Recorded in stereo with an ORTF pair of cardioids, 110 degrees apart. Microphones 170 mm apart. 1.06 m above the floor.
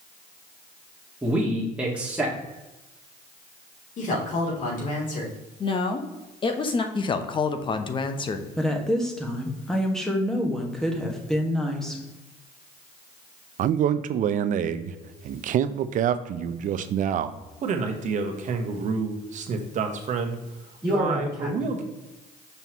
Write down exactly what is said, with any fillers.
We accept. He felt called upon to answer. No, it was not. He felt called upon to answer. But at this time, I am sure no one could have been nice. I'm going to lay an egg and can't look after you just now. What an idea of a kangaroo, sniffed Dot's friend. You are right, Captain.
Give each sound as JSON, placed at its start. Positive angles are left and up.
{"t": 1.2, "sound": "a man speaking", "azimuth_deg": -5, "distance_m": 1.8}
{"t": 4.0, "sound": "a woman speaking", "azimuth_deg": 55, "distance_m": 3.0}
{"t": 5.6, "sound": "a woman speaking", "azimuth_deg": 35, "distance_m": 1.3}
{"t": 7.0, "sound": "a woman speaking", "azimuth_deg": 35, "distance_m": 0.8}
{"t": 8.6, "sound": "a woman speaking", "azimuth_deg": 5, "distance_m": 1.6}
{"t": 13.6, "sound": "a man speaking", "azimuth_deg": -55, "distance_m": 0.6}
{"t": 17.6, "sound": "a man speaking", "azimuth_deg": -55, "distance_m": 1.2}
{"t": 20.8, "sound": "a man speaking", "azimuth_deg": -10, "distance_m": 3.5}